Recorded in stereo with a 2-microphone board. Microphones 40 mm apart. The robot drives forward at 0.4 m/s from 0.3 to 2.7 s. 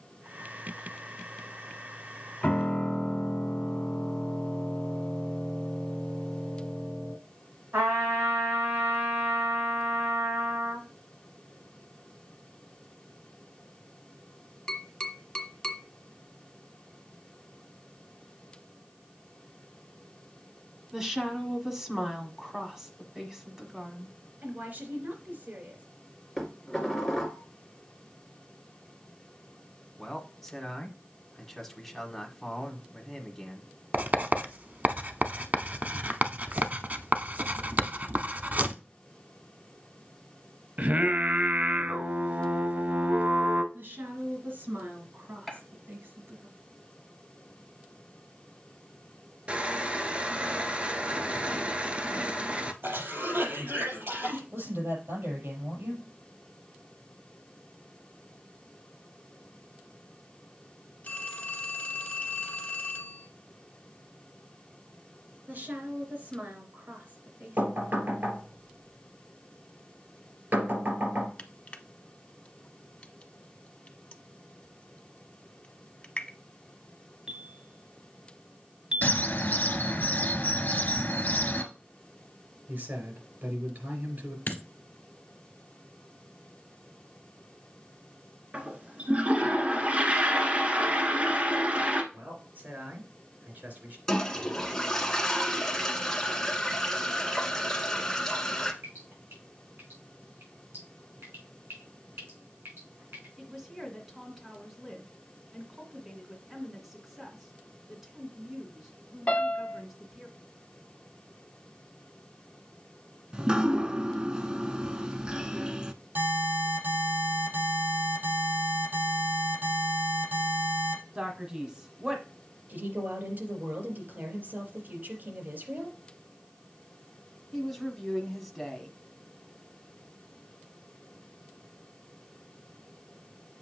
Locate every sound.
2.4 s a piano: 35° left (ahead or behind), 1.9 m
7.7 s a trumpet: 60° right (ahead or behind), 4.5 m
14.7 s tapping: 20° left (ahead or behind), 1.2 m
20.9 s a woman speaking: 10° right (ahead or behind), 1.2 m
24.4 s a woman speaking: 50° right (ahead or behind), 2.5 m
26.4 s dishes clattering: 5° left (ahead or behind), 1.7 m
30.0 s a man speaking: 10° left (ahead or behind), 1.3 m
33.9 s writing: 45° right (ahead or behind), 0.6 m
40.8 s singing: 45° right (ahead or behind), 0.7 m
43.7 s a woman speaking: 60° right (ahead or behind), 2.5 m
45.5 s a gunshot: 5° left (ahead or behind), 1.4 m
49.5 s crushing: 35° right (ahead or behind), 0.7 m
52.8 s a cough: 65° right (ahead or behind), 5.5 m
54.5 s a woman speaking: 65° right (ahead or behind), 6 m
61.0 s a phone ringing: 40° left (ahead or behind), 2.0 m
65.5 s a woman speaking: 55° right (ahead or behind), 2.5 m
67.6 s knocking: 55° right (ahead or behind), 3.5 m
71.4 s crushing: 35° left (ahead or behind), 0.6 m
77.3 s a bell: 15° right (ahead or behind), 0.7 m
79.0 s a bird: 55° left (ahead or behind), 1.5 m
82.7 s a man speaking: 55° right (ahead or behind), 3.5 m
84.5 s a dropped coin: 60° left (ahead or behind), 1.1 m
88.5 s a toilet flushing: 35° right (ahead or behind), 1.1 m
92.1 s a man speaking: 50° right (ahead or behind), 3 m
94.1 s a toilet flushing: 15° left (ahead or behind), 1.2 m
98.8 s dripping: 80° right, 3.5 m
103.4 s a woman speaking: 5° right (ahead or behind), 2.5 m
109.3 s a piano: 35° left (ahead or behind), 1.1 m
113.3 s dripping: 25° right (ahead or behind), 0.6 m
116.2 s an alarm: 55° right (ahead or behind), 4 m
121.2 s a man speaking: 25° right (ahead or behind), 1.1 m
122.7 s a woman speaking: 50° right (ahead or behind), 3.5 m
127.5 s a woman speaking: 5° left (ahead or behind), 1.1 m